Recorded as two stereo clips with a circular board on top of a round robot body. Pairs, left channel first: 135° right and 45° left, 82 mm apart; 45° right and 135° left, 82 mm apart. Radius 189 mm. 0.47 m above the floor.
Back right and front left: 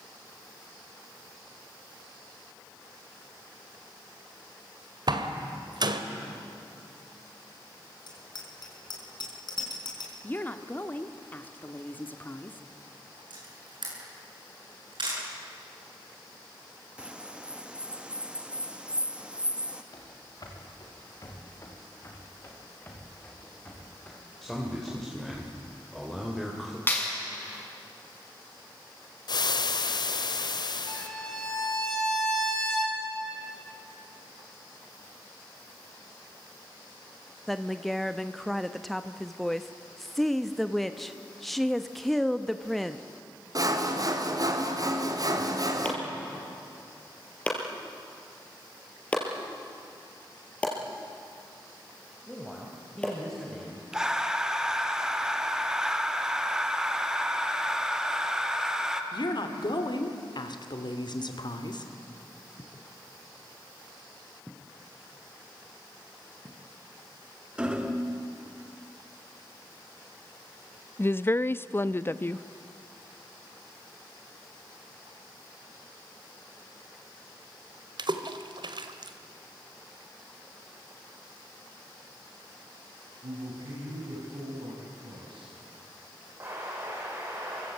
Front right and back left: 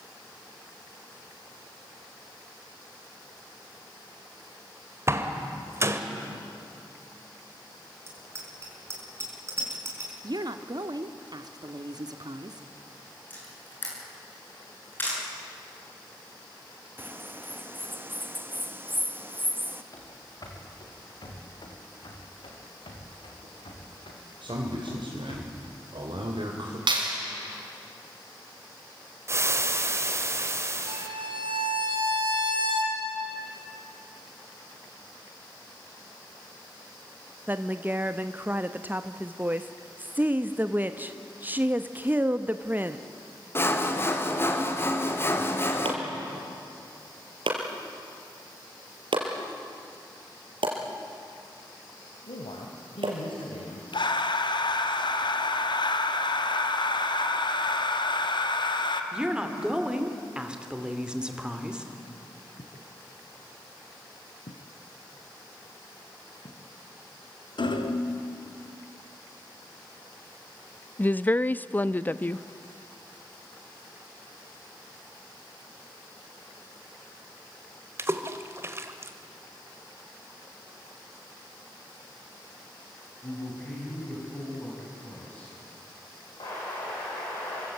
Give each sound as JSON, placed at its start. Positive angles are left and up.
{"t": 5.1, "sound": "a door slam", "azimuth_deg": 75, "distance_m": 1.9}
{"t": 8.1, "sound": "a bicycle bell", "azimuth_deg": -170, "distance_m": 5.0}
{"t": 10.2, "sound": "a woman speaking", "azimuth_deg": 160, "distance_m": 1.3}
{"t": 13.3, "sound": "a camera shutter", "azimuth_deg": 20, "distance_m": 9.0}
{"t": 17.0, "sound": "a bird", "azimuth_deg": 110, "distance_m": 1.4}
{"t": 19.9, "sound": "running footsteps", "azimuth_deg": -95, "distance_m": 5.5}
{"t": 24.4, "sound": "a man speaking", "azimuth_deg": 140, "distance_m": 3.0}
{"t": 26.9, "sound": "a clap", "azimuth_deg": 160, "distance_m": 5.0}
{"t": 29.3, "sound": "frying", "azimuth_deg": -165, "distance_m": 1.4}
{"t": 30.9, "sound": "a violin", "azimuth_deg": 150, "distance_m": 4.5}
{"t": 37.5, "sound": "a woman speaking", "azimuth_deg": 140, "distance_m": 1.1}
{"t": 43.5, "sound": "sawing", "azimuth_deg": 10, "distance_m": 2.5}
{"t": 45.9, "sound": "chopping", "azimuth_deg": 150, "distance_m": 4.0}
{"t": 52.2, "sound": "a man speaking", "azimuth_deg": -50, "distance_m": 3.0}
{"t": 53.9, "sound": "breathing", "azimuth_deg": -35, "distance_m": 1.9}
{"t": 59.1, "sound": "a woman speaking", "azimuth_deg": -145, "distance_m": 2.5}
{"t": 62.6, "sound": "footsteps", "azimuth_deg": -80, "distance_m": 2.5}
{"t": 67.6, "sound": "hammering", "azimuth_deg": -30, "distance_m": 1.9}
{"t": 71.0, "sound": "a woman speaking", "azimuth_deg": -95, "distance_m": 0.7}
{"t": 78.0, "sound": "a splash", "azimuth_deg": 75, "distance_m": 1.3}
{"t": 83.2, "sound": "a man speaking", "azimuth_deg": 25, "distance_m": 5.0}
{"t": 86.4, "sound": "an explosion", "azimuth_deg": -15, "distance_m": 8.5}